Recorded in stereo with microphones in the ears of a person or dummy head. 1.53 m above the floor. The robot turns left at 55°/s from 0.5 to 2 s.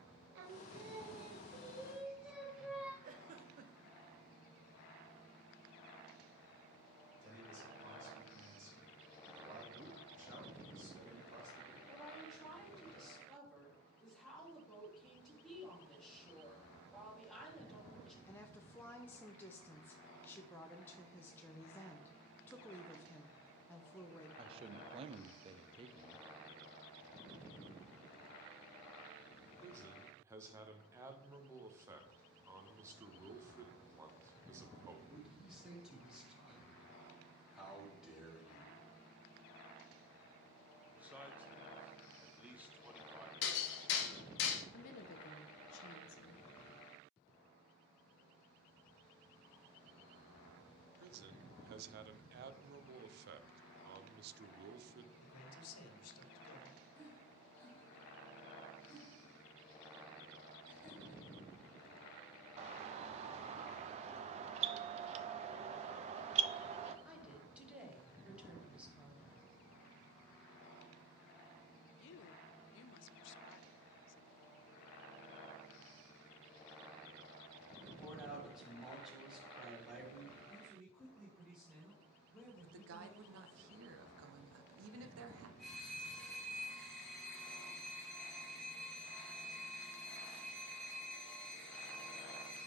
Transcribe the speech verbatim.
Jadi das Plastik ist. Why are you trying to discover plastic? What I am trying to discover is how the boat came to be on this shore, while the island on which... And after flying some distance, she brought him to his journey's end, took leave of him, and flew away. I shouldn't blame him if they had taken him. Prison has had an admirable effect on Mister Wilfrid Blunt as a poet. What did he say to his time? How dare you? Besides that, at least twenty-five years. A minute ago, she answered. Prison has had an admirable effect on Mister Wilfrid. I understand you're still together. I did today, returned Miss Carter. You, you must prescribe, said the poured out a tumultuous cry of vibrant. Usually quickly, pretty snail. Where the guide would not hear of going up, even if they're happy.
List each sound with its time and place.
0.3 s singing: 95° right, 1.1 m; by 2.9 s 175° right, 1.1 m
3.0 s a giggle: 40° right (ahead or behind), 0.8 m
7.2 s a man speaking: 35° right (ahead or behind), 2 m
11.9 s a woman speaking: centre (ahead or behind), 3 m
18.2 s a woman speaking: 10° left (ahead or behind), 0.7 m
24.4 s a man speaking: 30° right (ahead or behind), 0.5 m
29.6 s a man speaking: 20° right (ahead or behind), 1.1 m
35.1 s a man speaking: 5° right (ahead or behind), 2.5 m
41.0 s a man speaking: 5° right (ahead or behind), 0.8 m
43.4 s hammering: 60° left (ahead or behind), 1.1 m
44.7 s a woman speaking: 45° left (ahead or behind), 0.7 m
51.0 s a man speaking: 55° right (ahead or behind), 0.7 m
55.2 s a man speaking: 85° left, 1.3 m
57.0 s laughter: 15° left (ahead or behind), 4 m
62.6 s a doorbell: 35° right (ahead or behind), 0.6 m
67.0 s a woman speaking: 5° right (ahead or behind), 1.5 m
72.0 s a woman speaking: 70° left (ahead or behind), 0.5 m
77.8 s a man speaking: 5° right (ahead or behind), 2.5 m
80.5 s a man speaking: centre (ahead or behind), 2.5 m
82.6 s a woman speaking: 75° right (ahead or behind), 0.8 m
85.6 s a phone ringing: centre (ahead or behind), 3 m